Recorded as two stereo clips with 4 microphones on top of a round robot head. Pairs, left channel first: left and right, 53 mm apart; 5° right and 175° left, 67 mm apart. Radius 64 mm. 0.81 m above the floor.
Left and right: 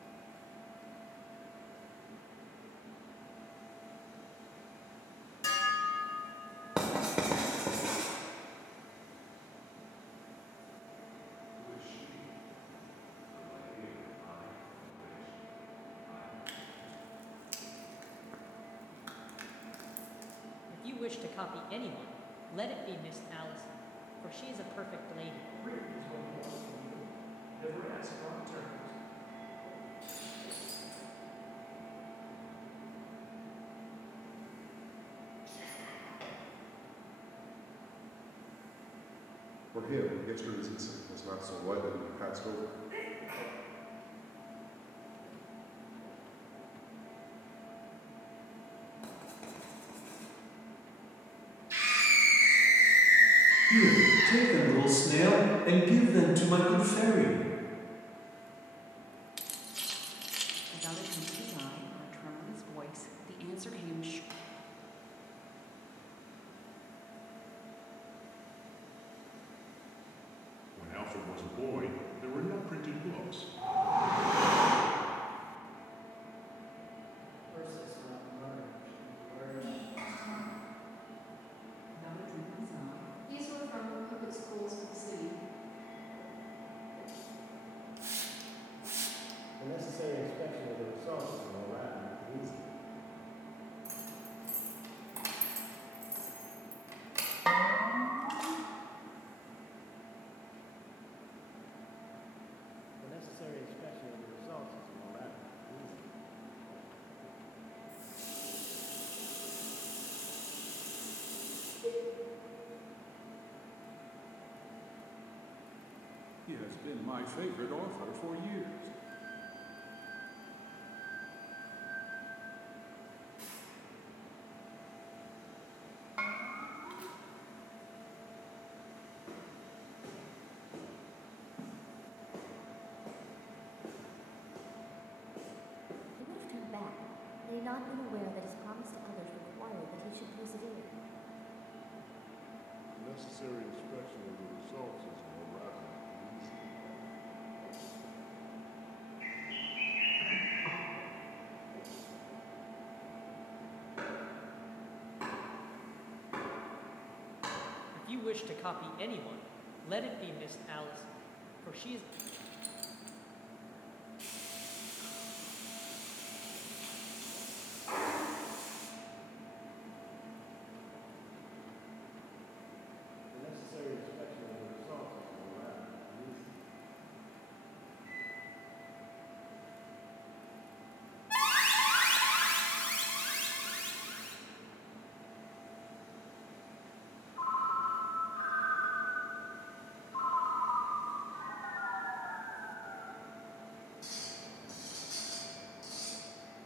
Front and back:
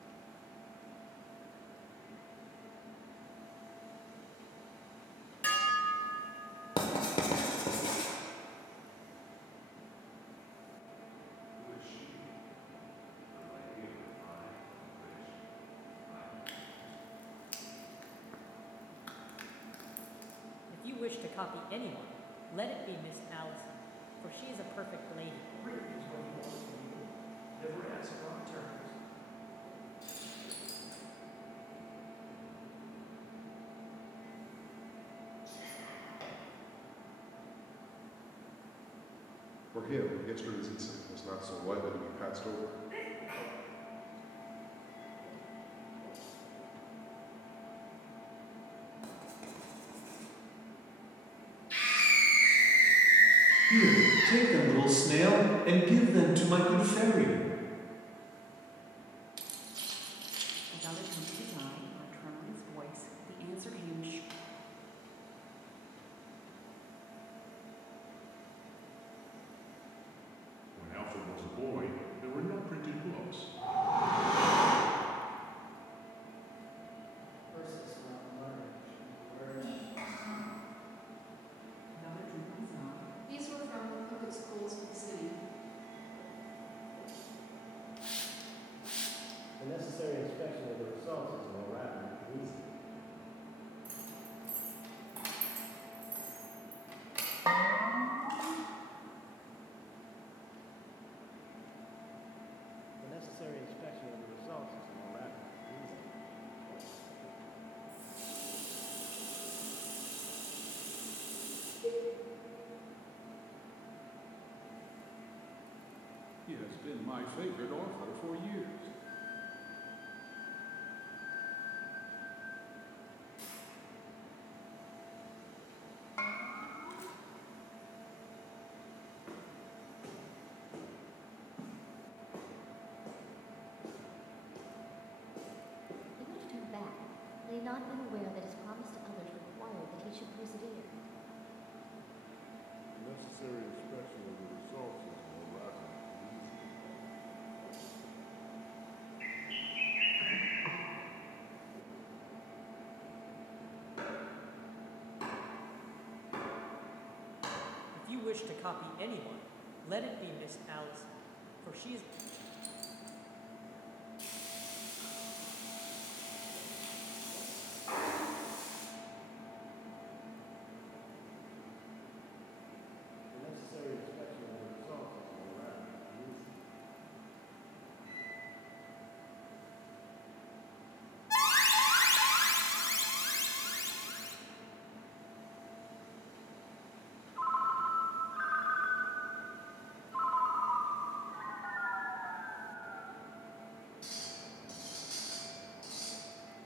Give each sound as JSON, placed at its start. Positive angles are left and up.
{"t": 5.4, "sound": "dishes clattering", "azimuth_deg": 60, "distance_m": 0.8}
{"t": 6.8, "sound": "writing", "azimuth_deg": -10, "distance_m": 0.7}
{"t": 11.6, "sound": "a man speaking", "azimuth_deg": 50, "distance_m": 1.9}
{"t": 16.5, "sound": "tearing paper", "azimuth_deg": -65, "distance_m": 0.7}
{"t": 20.7, "sound": "a woman speaking", "azimuth_deg": 25, "distance_m": 0.5}
{"t": 25.5, "sound": "a man speaking", "azimuth_deg": -100, "distance_m": 2.0}
{"t": 30.0, "sound": "keys jangling", "azimuth_deg": 25, "distance_m": 1.5}
{"t": 35.5, "sound": "whispering", "azimuth_deg": 25, "distance_m": 2.5}
{"t": 39.7, "sound": "a man speaking", "azimuth_deg": -85, "distance_m": 1.0}
{"t": 42.9, "sound": "a sneeze", "azimuth_deg": -80, "distance_m": 1.7}
{"t": 49.0, "sound": "writing", "azimuth_deg": 130, "distance_m": 1.2}
{"t": 51.7, "sound": "a scream", "azimuth_deg": -70, "distance_m": 1.5}
{"t": 53.7, "sound": "a man speaking", "azimuth_deg": 100, "distance_m": 1.8}
{"t": 59.4, "sound": "keys jangling", "azimuth_deg": 180, "distance_m": 0.8}
{"t": 60.7, "sound": "a woman speaking", "azimuth_deg": 165, "distance_m": 0.8}
{"t": 64.3, "sound": "tapping", "azimuth_deg": -105, "distance_m": 1.3}
{"t": 70.8, "sound": "a man speaking", "azimuth_deg": -155, "distance_m": 1.1}
{"t": 73.6, "sound": "a whoosh", "azimuth_deg": -50, "distance_m": 0.9}
{"t": 77.5, "sound": "a man speaking", "azimuth_deg": -40, "distance_m": 2.0}
{"t": 79.5, "sound": "a child speaking", "azimuth_deg": 40, "distance_m": 2.5}
{"t": 81.9, "sound": "a woman speaking", "azimuth_deg": -70, "distance_m": 2.0}
{"t": 83.3, "sound": "a woman speaking", "azimuth_deg": 85, "distance_m": 2.5}
{"t": 88.0, "sound": "a hiss", "azimuth_deg": -80, "distance_m": 0.7}
{"t": 89.6, "sound": "a man speaking", "azimuth_deg": -90, "distance_m": 1.8}
{"t": 93.8, "sound": "keys jangling", "azimuth_deg": -120, "distance_m": 1.1}
{"t": 97.5, "sound": "a bell", "azimuth_deg": -165, "distance_m": 0.5}
{"t": 103.0, "sound": "a man speaking", "azimuth_deg": 50, "distance_m": 0.5}
{"t": 107.9, "sound": "a running tap", "azimuth_deg": 115, "distance_m": 1.4}
{"t": 111.8, "sound": "a cowbell", "azimuth_deg": 10, "distance_m": 2.5}
{"t": 116.5, "sound": "a man speaking", "azimuth_deg": -125, "distance_m": 0.7}
{"t": 119.0, "sound": "a flute", "azimuth_deg": -45, "distance_m": 2.0}
{"t": 123.4, "sound": "a dropped coin", "azimuth_deg": -15, "distance_m": 1.3}
{"t": 126.2, "sound": "a bell", "azimuth_deg": -35, "distance_m": 0.7}
{"t": 129.3, "sound": "footsteps", "azimuth_deg": 85, "distance_m": 3.0}
{"t": 136.2, "sound": "a woman speaking", "azimuth_deg": -115, "distance_m": 0.7}
{"t": 142.9, "sound": "a man speaking", "azimuth_deg": 15, "distance_m": 0.6}
{"t": 149.2, "sound": "a bird", "azimuth_deg": 70, "distance_m": 1.1}
{"t": 154.0, "sound": "chopping", "azimuth_deg": -25, "distance_m": 2.0}
{"t": 157.9, "sound": "a woman speaking", "azimuth_deg": 145, "distance_m": 0.6}
{"t": 162.1, "sound": "keys jangling", "azimuth_deg": -140, "distance_m": 0.6}
{"t": 164.2, "sound": "frying", "azimuth_deg": 10, "distance_m": 1.3}
{"t": 167.9, "sound": "a clunk", "azimuth_deg": 35, "distance_m": 1.1}
{"t": 173.3, "sound": "a man speaking", "azimuth_deg": -50, "distance_m": 1.0}
{"t": 178.1, "sound": "a microwave", "azimuth_deg": -25, "distance_m": 2.5}
{"t": 181.3, "sound": "an alarm", "azimuth_deg": 30, "distance_m": 0.6}
{"t": 187.4, "sound": "a ringtone", "azimuth_deg": 75, "distance_m": 0.5}
{"t": 194.0, "sound": "a clink", "azimuth_deg": 70, "distance_m": 2.5}